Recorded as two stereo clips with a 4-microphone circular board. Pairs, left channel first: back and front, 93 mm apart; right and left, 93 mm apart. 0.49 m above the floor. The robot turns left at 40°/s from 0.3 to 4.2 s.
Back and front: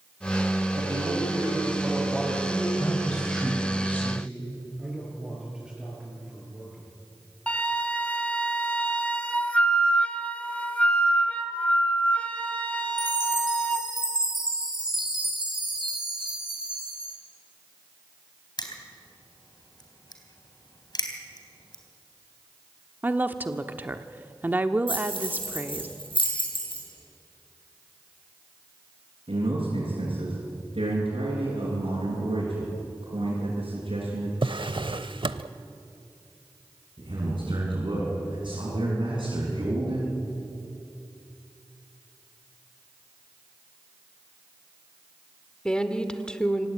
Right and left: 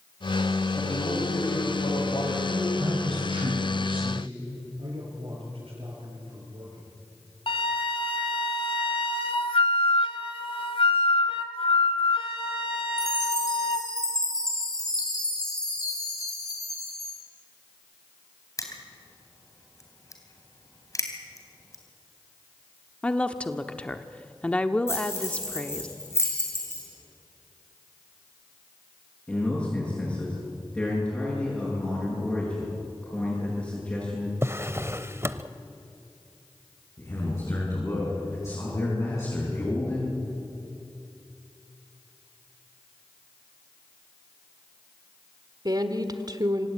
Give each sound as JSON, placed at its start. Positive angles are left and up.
{"t": 0.8, "sound": "a man speaking", "azimuth_deg": -25, "distance_m": 3.5}
{"t": 2.8, "sound": "a man speaking", "azimuth_deg": 115, "distance_m": 3.0}
{"t": 4.8, "sound": "a man speaking", "azimuth_deg": 80, "distance_m": 8.0}
{"t": 7.5, "sound": "a flute", "azimuth_deg": -105, "distance_m": 1.6}
{"t": 13.0, "sound": "a chime", "azimuth_deg": -40, "distance_m": 5.0}
{"t": 18.6, "sound": "crushing", "azimuth_deg": -140, "distance_m": 3.5}
{"t": 23.0, "sound": "a woman speaking", "azimuth_deg": -30, "distance_m": 1.0}
{"t": 24.9, "sound": "keys jangling", "azimuth_deg": -155, "distance_m": 6.0}
{"t": 29.3, "sound": "a man speaking", "azimuth_deg": -15, "distance_m": 7.5}
{"t": 34.4, "sound": "a drawer", "azimuth_deg": 30, "distance_m": 0.7}
{"t": 37.0, "sound": "a man speaking", "azimuth_deg": -35, "distance_m": 6.5}
{"t": 45.6, "sound": "a woman speaking", "azimuth_deg": 100, "distance_m": 1.6}